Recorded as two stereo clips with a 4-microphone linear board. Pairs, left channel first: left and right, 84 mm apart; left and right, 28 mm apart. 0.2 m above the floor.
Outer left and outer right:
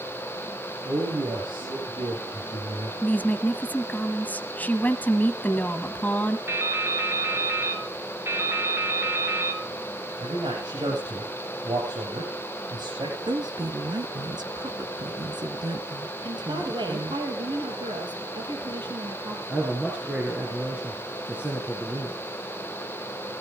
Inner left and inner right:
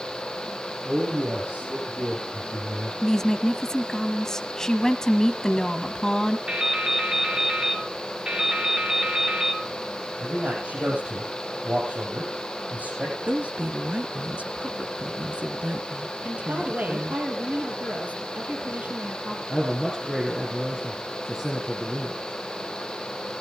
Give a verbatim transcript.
These magnificent garments, she went to meet the gnome upon... Those big white ones are puppet players in Bentley. By the way, if I were one of the girls, everything in the house. I have a much greater admiration for Seneca Bellini.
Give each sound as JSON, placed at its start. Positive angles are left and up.
{"t": 0.8, "sound": "a man speaking", "side_deg": -60, "distance_m": 5.5}
{"t": 3.0, "sound": "a woman speaking", "side_deg": 20, "distance_m": 1.2}
{"t": 6.5, "sound": "dripping", "side_deg": -30, "distance_m": 2.5}
{"t": 10.2, "sound": "a man speaking", "side_deg": -60, "distance_m": 8.0}
{"t": 13.3, "sound": "a woman speaking", "side_deg": -60, "distance_m": 2.0}
{"t": 16.2, "sound": "a woman speaking", "side_deg": -60, "distance_m": 5.5}
{"t": 19.5, "sound": "a man speaking", "side_deg": -15, "distance_m": 4.0}